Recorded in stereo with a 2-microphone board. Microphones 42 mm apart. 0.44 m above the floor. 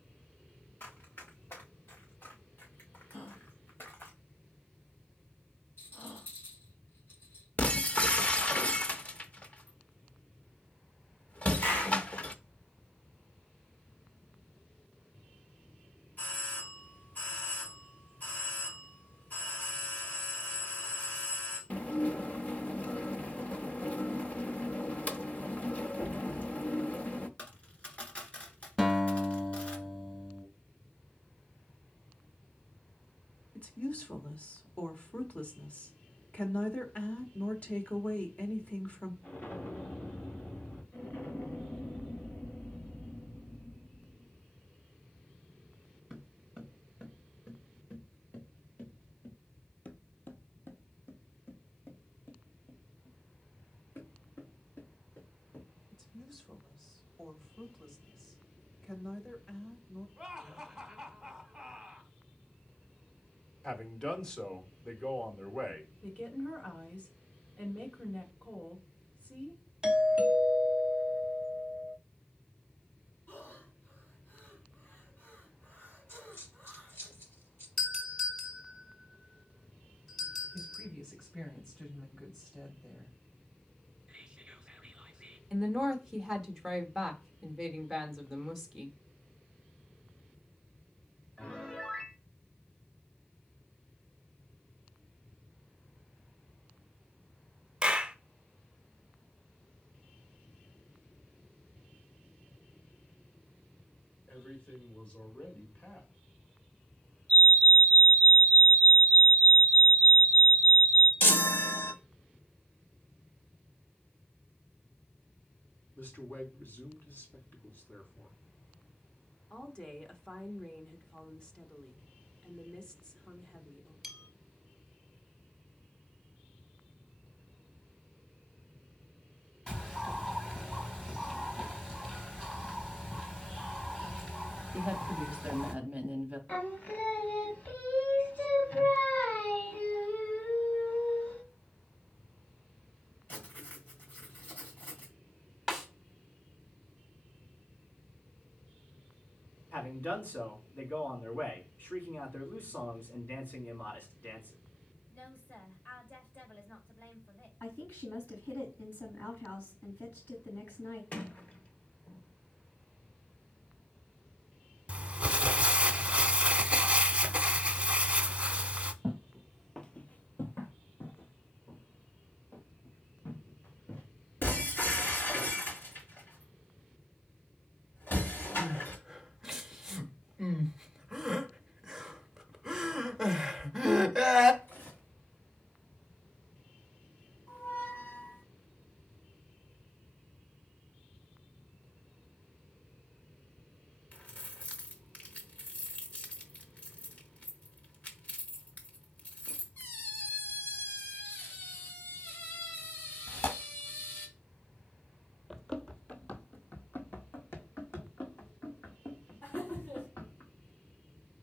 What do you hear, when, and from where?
0.8 s running footsteps: 75° left (ahead or behind), 3.5 m; by 4.1 s 70° left (ahead or behind), 2.5 m
3.1 s a gasp: 70° left (ahead or behind), 3 m
5.8 s a rattle: 65° left (ahead or behind), 3 m
7.6 s breaking glass: 35° left (ahead or behind), 0.5 m
11.6 s a clap: 75° left (ahead or behind), 2.5 m
16.2 s a doorbell: 50° left (ahead or behind), 2.0 m
21.7 s dishes clattering: 40° left (ahead or behind), 0.5 m
27.4 s a dropped coin: 35° left (ahead or behind), 1.4 m
28.8 s a guitar: 5° left (ahead or behind), 1.4 m
33.5 s a woman speaking: 35° left (ahead or behind), 1.1 m
39.2 s an explosion: 70° left (ahead or behind), 3 m
40.9 s an explosion: 60° left (ahead or behind), 2.5 m
46.1 s footsteps: 10° left (ahead or behind), 2 m; by 49.4 s 60° left (ahead or behind), 3 m
49.9 s footsteps: 45° left (ahead or behind), 0.6 m; by 55.7 s 75° left (ahead or behind), 3.5 m
55.9 s a woman speaking: 10° left (ahead or behind), 1.3 m
60.2 s laughter: 5° right (ahead or behind), 1.3 m
63.6 s a man speaking: 15° left (ahead or behind), 1.0 m
66.0 s a woman speaking: 30° left (ahead or behind), 1.4 m
69.8 s a doorbell: 20° right (ahead or behind), 1.1 m
73.3 s breathing: 65° left (ahead or behind), 4.5 m
76.1 s a dropped coin: 85° left, 3.5 m
77.8 s a doorbell: 10° left (ahead or behind), 3 m
80.5 s a woman speaking: 15° left (ahead or behind), 1.8 m
84.1 s whispering: 20° right (ahead or behind), 0.8 m
85.5 s a woman speaking: centre (ahead or behind), 0.8 m
91.4 s a piano: 25° left (ahead or behind), 1.4 m
97.8 s a clap: 25° right (ahead or behind), 0.6 m
104.3 s a man speaking: 40° left (ahead or behind), 1.5 m
107.3 s a fire alarm: 35° left (ahead or behind), 2.5 m
111.2 s a chime: 65° left (ahead or behind), 0.8 m
116.0 s a man speaking: 65° left (ahead or behind), 2.5 m
119.5 s a woman speaking: 20° left (ahead or behind), 0.9 m
124.0 s a bell: centre (ahead or behind), 1.3 m
129.7 s a bird: 20° left (ahead or behind), 3 m
134.7 s a woman speaking: 30° right (ahead or behind), 0.8 m
136.5 s singing: 45° left (ahead or behind), 1.1 m
143.3 s writing: 45° left (ahead or behind), 2.5 m
145.7 s a snare drum: centre (ahead or behind), 1.6 m
149.7 s a man speaking: 60° left (ahead or behind), 3.5 m
155.1 s a woman speaking: 45° left (ahead or behind), 1.9 m
157.6 s a woman speaking: 60° left (ahead or behind), 4 m
161.1 s a sliding door: 35° left (ahead or behind), 1.0 m
164.9 s crumpling: 30° right (ahead or behind), 0.5 m
169.0 s footsteps: 25° right (ahead or behind), 0.7 m; by 174.1 s 65° left (ahead or behind), 3 m
174.4 s breaking glass: 65° left (ahead or behind), 3.5 m
178.6 s crying: 10° right (ahead or behind), 0.8 m
184.6 s cutlery clinking: 55° left (ahead or behind), 1.9 m
187.5 s a squeak: 65° left (ahead or behind), 3 m
194.1 s keys jangling: 35° left (ahead or behind), 1.0 m
199.8 s a squeak: 65° left (ahead or behind), 1.6 m
203.3 s tearing paper: 55° left (ahead or behind), 1.2 m
205.5 s running footsteps: 10° left (ahead or behind), 0.6 m; by 210.4 s 80° left, 2.5 m
209.4 s laughter: 60° left (ahead or behind), 3.5 m